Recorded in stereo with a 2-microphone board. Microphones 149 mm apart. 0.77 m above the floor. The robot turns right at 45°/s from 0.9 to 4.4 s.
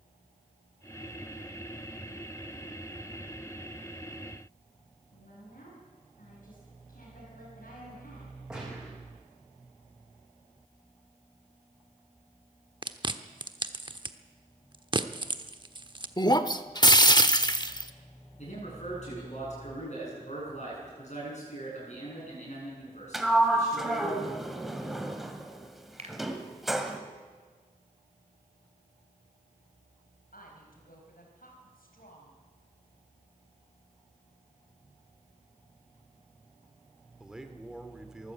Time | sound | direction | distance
5.1 | a woman speaking | 75° left (ahead or behind) | 6.5 m
8.5 | a gunshot | 5° right (ahead or behind) | 9.5 m
12.8 | chewing | 35° right (ahead or behind) | 0.9 m
16.2 | breaking glass | 30° left (ahead or behind) | 0.8 m
18.4 | a man speaking | 50° left (ahead or behind) | 9.5 m
23.1 | a sliding door | centre (ahead or behind) | 1.8 m
26.0 | a finger snap | 50° right (ahead or behind) | 2.5 m
30.3 | a woman speaking | 80° left | 4.5 m
37.2 | a man speaking | 5° right (ahead or behind) | 2.0 m